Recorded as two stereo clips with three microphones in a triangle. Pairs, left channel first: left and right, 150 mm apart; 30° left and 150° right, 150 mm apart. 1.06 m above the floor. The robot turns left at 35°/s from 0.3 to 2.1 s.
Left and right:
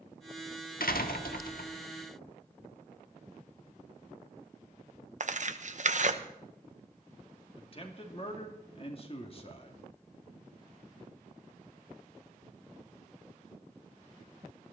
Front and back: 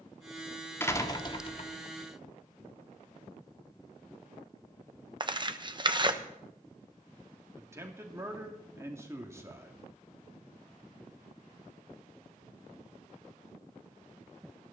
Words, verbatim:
Attempted murder and suicide.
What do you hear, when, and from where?
0.8 s a door slam: 105° left, 1.3 m; by 1.8 s 70° left, 1.3 m
5.2 s tearing paper: 100° right, 1.0 m
7.6 s a man speaking: 140° left, 2.5 m